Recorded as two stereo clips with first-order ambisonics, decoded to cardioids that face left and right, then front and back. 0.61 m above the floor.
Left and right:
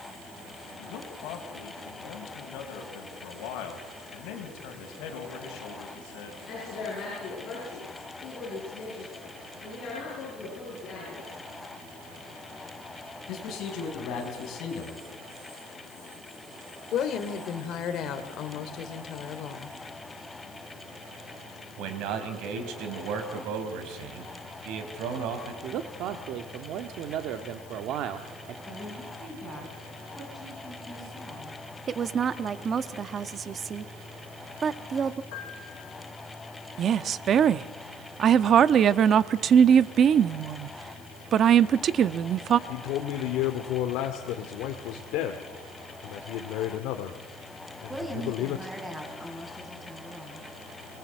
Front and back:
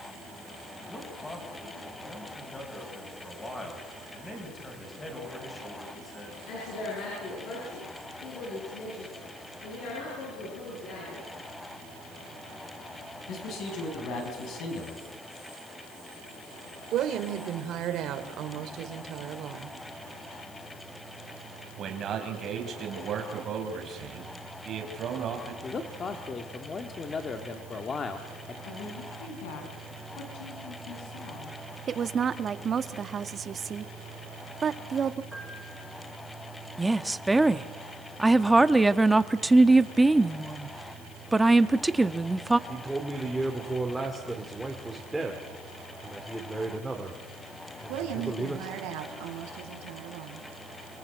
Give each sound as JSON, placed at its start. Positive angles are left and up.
{"t": 0.8, "sound": "a man speaking", "azimuth_deg": 80, "distance_m": 5.0}
{"t": 6.5, "sound": "a woman speaking", "azimuth_deg": 30, "distance_m": 9.5}
{"t": 13.3, "sound": "a man speaking", "azimuth_deg": 45, "distance_m": 5.5}
{"t": 16.9, "sound": "a woman speaking", "azimuth_deg": 135, "distance_m": 2.0}
{"t": 21.8, "sound": "a man speaking", "azimuth_deg": -120, "distance_m": 4.0}
{"t": 25.6, "sound": "a man speaking", "azimuth_deg": -60, "distance_m": 1.2}
{"t": 28.6, "sound": "a woman speaking", "azimuth_deg": -5, "distance_m": 7.0}
{"t": 31.9, "sound": "a woman speaking", "azimuth_deg": -135, "distance_m": 0.8}
{"t": 35.3, "sound": "a piano", "azimuth_deg": 90, "distance_m": 3.5}
{"t": 36.8, "sound": "a woman speaking", "azimuth_deg": -100, "distance_m": 0.6}
{"t": 42.7, "sound": "a man speaking", "azimuth_deg": 95, "distance_m": 1.8}
{"t": 47.9, "sound": "a woman speaking", "azimuth_deg": -175, "distance_m": 5.5}